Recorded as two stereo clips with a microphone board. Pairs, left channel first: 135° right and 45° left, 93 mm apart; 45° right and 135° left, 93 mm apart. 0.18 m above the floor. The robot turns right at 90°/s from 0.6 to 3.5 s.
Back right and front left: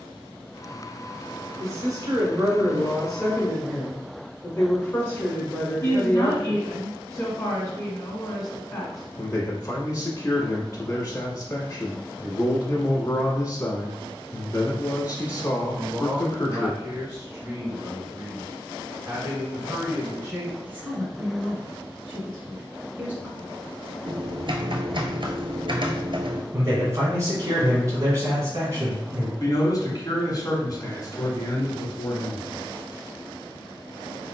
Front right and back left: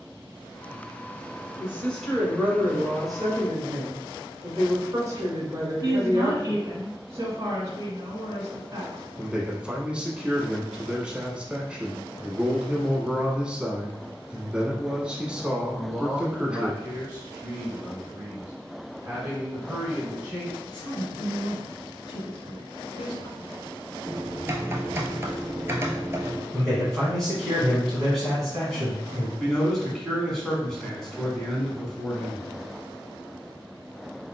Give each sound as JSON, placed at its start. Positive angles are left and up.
{"t": 1.6, "sound": "a woman speaking", "azimuth_deg": 0, "distance_m": 1.3}
{"t": 5.8, "sound": "a woman speaking", "azimuth_deg": 180, "distance_m": 1.5}
{"t": 9.2, "sound": "a man speaking", "azimuth_deg": -150, "distance_m": 1.2}
{"t": 15.7, "sound": "a man speaking", "azimuth_deg": 75, "distance_m": 1.1}
{"t": 20.6, "sound": "a woman speaking", "azimuth_deg": -15, "distance_m": 1.7}
{"t": 24.1, "sound": "typing on a keyboard", "azimuth_deg": 70, "distance_m": 0.7}
{"t": 26.5, "sound": "a man speaking", "azimuth_deg": 40, "distance_m": 1.3}
{"t": 29.4, "sound": "a man speaking", "azimuth_deg": -130, "distance_m": 1.3}